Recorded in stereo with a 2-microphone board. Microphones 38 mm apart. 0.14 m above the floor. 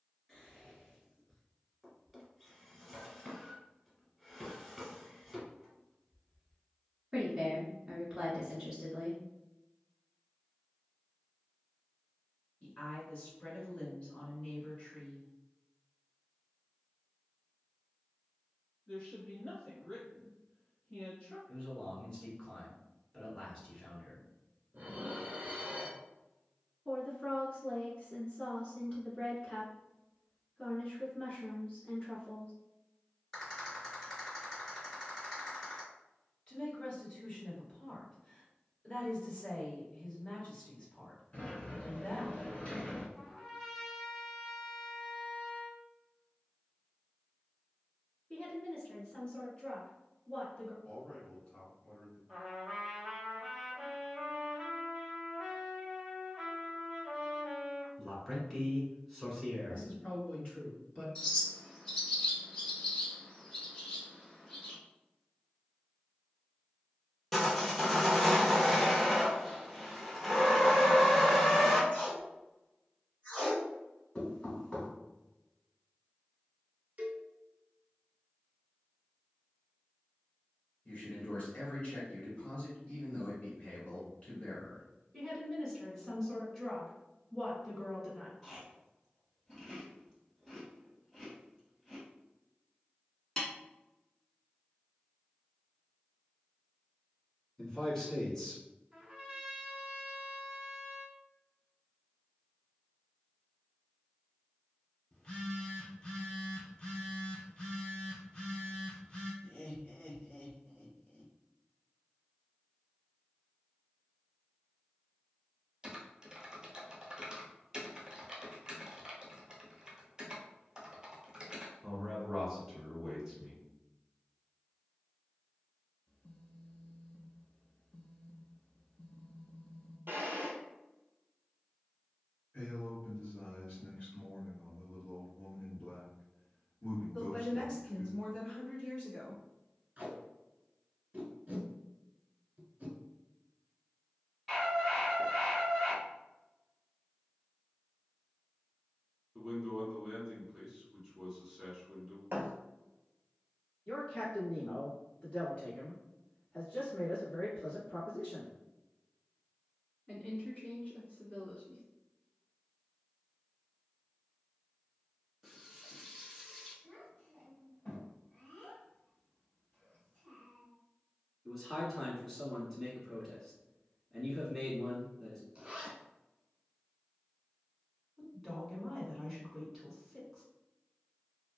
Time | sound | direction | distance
0.3 | whispering | 10° left (ahead or behind) | 1.6 m
1.8 | a drawer | 5° right (ahead or behind) | 1.1 m
7.1 | a woman speaking | 10° right (ahead or behind) | 1.0 m
12.6 | a woman speaking | 35° left (ahead or behind) | 1.7 m
18.9 | a woman speaking | 25° left (ahead or behind) | 1.3 m
21.5 | a man speaking | 25° left (ahead or behind) | 1.2 m
24.7 | dishes clattering | 45° right (ahead or behind) | 1.0 m
26.9 | a woman speaking | 30° left (ahead or behind) | 1.4 m
33.3 | a rattle | 15° left (ahead or behind) | 1.8 m
36.5 | a woman speaking | 20° left (ahead or behind) | 1.7 m
41.3 | a sliding door | 40° left (ahead or behind) | 1.2 m
43.2 | a trumpet | 5° left (ahead or behind) | 0.9 m
48.3 | a woman speaking | 30° left (ahead or behind) | 1.5 m
50.8 | a man speaking | 30° left (ahead or behind) | 1.1 m
52.3 | a trumpet | centre (ahead or behind) | 1.0 m
58.0 | a man speaking | centre (ahead or behind) | 1.0 m
59.7 | a man speaking | 40° left (ahead or behind) | 2.0 m
61.1 | a bird | 20° left (ahead or behind) | 1.9 m
67.3 | sawing | 10° left (ahead or behind) | 0.9 m
71.9 | tape being pulled | 30° left (ahead or behind) | 1.2 m
74.2 | knocking | 25° left (ahead or behind) | 1.1 m
77.0 | a cowbell | 40° right (ahead or behind) | 0.6 m
80.8 | a man speaking | 30° left (ahead or behind) | 1.3 m
85.1 | a woman speaking | 5° right (ahead or behind) | 1.1 m
88.4 | chewing | 15° left (ahead or behind) | 1.4 m
93.4 | a snare drum | 15° left (ahead or behind) | 1.1 m
97.6 | a man speaking | 15° left (ahead or behind) | 1.1 m
98.9 | a trumpet | 20° right (ahead or behind) | 1.1 m
105.1 | a phone buzzing | 30° left (ahead or behind) | 1.0 m
109.4 | laughter | 45° left (ahead or behind) | 2.0 m
115.8 | typing on a keyboard | 20° right (ahead or behind) | 0.7 m
121.8 | a man speaking | 15° right (ahead or behind) | 1.1 m
126.1 | a phone buzzing | 35° left (ahead or behind) | 0.5 m
130.1 | a drawer | 75° right (ahead or behind) | 0.8 m
132.5 | a man speaking | 40° left (ahead or behind) | 1.8 m
137.1 | a woman speaking | 25° left (ahead or behind) | 1.6 m
140.0 | tape being pulled | 40° right (ahead or behind) | 1.1 m
144.5 | a scream | centre (ahead or behind) | 1.6 m
149.3 | a man speaking | 5° right (ahead or behind) | 1.0 m
152.3 | a thud | 70° right (ahead or behind) | 0.7 m
153.9 | a man speaking | 30° left (ahead or behind) | 1.5 m
160.1 | a woman speaking | 40° left (ahead or behind) | 1.9 m
165.4 | frying | 5° right (ahead or behind) | 1.2 m
166.8 | a child speaking | 40° left (ahead or behind) | 1.9 m
171.4 | a man speaking | 5° left (ahead or behind) | 1.0 m
175.6 | a zipper | 30° right (ahead or behind) | 0.8 m
178.2 | a woman speaking | 10° right (ahead or behind) | 1.3 m